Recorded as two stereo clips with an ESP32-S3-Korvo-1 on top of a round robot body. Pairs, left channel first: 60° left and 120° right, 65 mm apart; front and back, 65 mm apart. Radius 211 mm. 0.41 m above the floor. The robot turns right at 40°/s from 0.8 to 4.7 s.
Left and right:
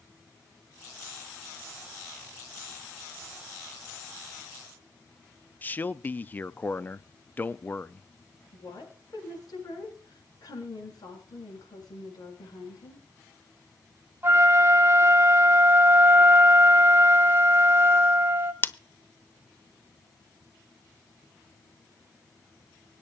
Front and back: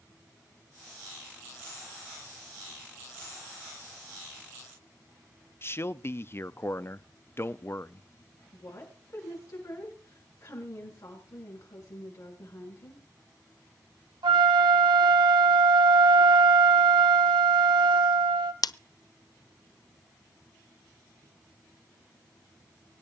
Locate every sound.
5.6 s a man speaking: 15° left, 0.8 m
8.5 s a woman speaking: 35° left, 7.5 m
14.2 s a flute: straight behind, 0.7 m
18.6 s scissors: straight ahead, 0.7 m